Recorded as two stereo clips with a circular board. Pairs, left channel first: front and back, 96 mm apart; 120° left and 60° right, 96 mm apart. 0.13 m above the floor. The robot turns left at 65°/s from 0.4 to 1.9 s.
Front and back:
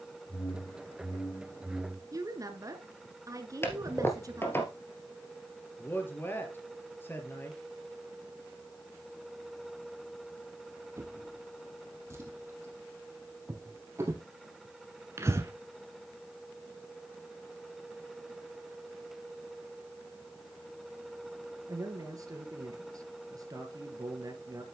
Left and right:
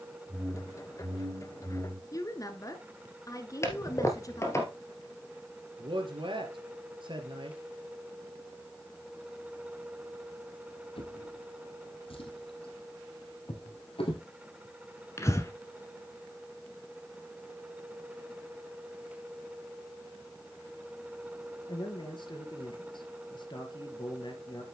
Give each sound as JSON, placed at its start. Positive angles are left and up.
{"t": 0.3, "sound": "a whoosh", "azimuth_deg": -5, "distance_m": 1.1}
{"t": 2.1, "sound": "a woman speaking", "azimuth_deg": 150, "distance_m": 1.4}
{"t": 3.6, "sound": "a toilet flushing", "azimuth_deg": 65, "distance_m": 2.0}
{"t": 5.8, "sound": "a man speaking", "azimuth_deg": -65, "distance_m": 3.0}
{"t": 11.0, "sound": "a drawer", "azimuth_deg": 120, "distance_m": 2.5}
{"t": 15.2, "sound": "breathing", "azimuth_deg": 150, "distance_m": 1.4}
{"t": 21.7, "sound": "a man speaking", "azimuth_deg": 135, "distance_m": 3.0}